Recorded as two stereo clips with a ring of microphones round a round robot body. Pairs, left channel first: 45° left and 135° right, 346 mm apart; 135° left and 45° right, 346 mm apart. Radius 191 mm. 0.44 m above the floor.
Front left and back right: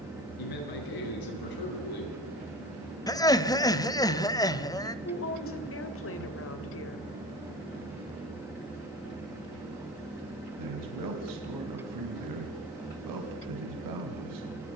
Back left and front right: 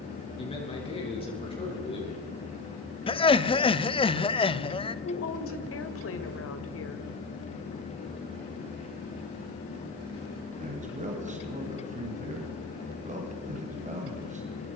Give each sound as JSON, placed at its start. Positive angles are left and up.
{"t": 0.4, "sound": "a man speaking", "azimuth_deg": 60, "distance_m": 7.0}
{"t": 3.1, "sound": "laughter", "azimuth_deg": 100, "distance_m": 1.0}
{"t": 5.0, "sound": "a woman speaking", "azimuth_deg": 90, "distance_m": 2.5}
{"t": 10.6, "sound": "a man speaking", "azimuth_deg": -115, "distance_m": 3.0}